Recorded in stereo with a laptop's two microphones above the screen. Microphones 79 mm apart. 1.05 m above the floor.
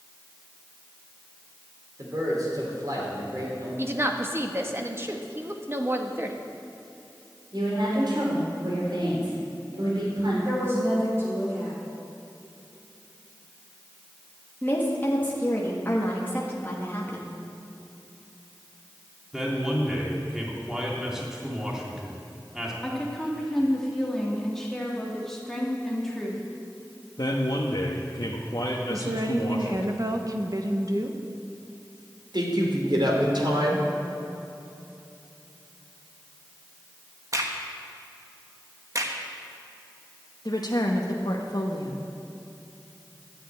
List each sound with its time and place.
2.0 s a man speaking: 50° right (ahead or behind), 3 m
3.8 s a woman speaking: 30° right (ahead or behind), 1.4 m
7.5 s a woman speaking: 65° right (ahead or behind), 4 m
10.4 s a woman speaking: 35° right (ahead or behind), 3 m
14.6 s a woman speaking: 20° left (ahead or behind), 1.3 m
19.3 s a man speaking: 5° right (ahead or behind), 3 m
22.8 s a woman speaking: 5° left (ahead or behind), 1.6 m
27.2 s a man speaking: 60° left (ahead or behind), 1.1 m
28.9 s a woman speaking: 50° right (ahead or behind), 1.1 m
32.3 s a woman speaking: 65° right (ahead or behind), 3 m
37.3 s a crack: 45° right (ahead or behind), 0.9 m
40.5 s a woman speaking: 55° left (ahead or behind), 1.2 m